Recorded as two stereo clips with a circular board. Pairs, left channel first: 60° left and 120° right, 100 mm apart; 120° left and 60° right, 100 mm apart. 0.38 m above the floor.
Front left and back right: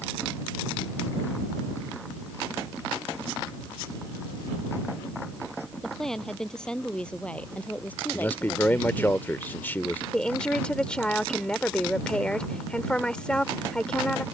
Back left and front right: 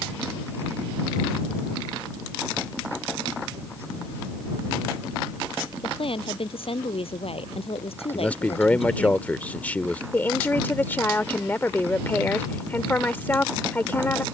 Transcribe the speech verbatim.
The plan had been to send Louise away until it was too late. It must be very much altered since she was... The injury to the child can never be repaired, and for myself, I cannot...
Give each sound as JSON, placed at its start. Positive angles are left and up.
{"t": 5.8, "sound": "a woman speaking", "azimuth_deg": 145}
{"t": 8.1, "sound": "a man speaking", "azimuth_deg": 85}
{"t": 10.1, "sound": "a woman speaking", "azimuth_deg": 125}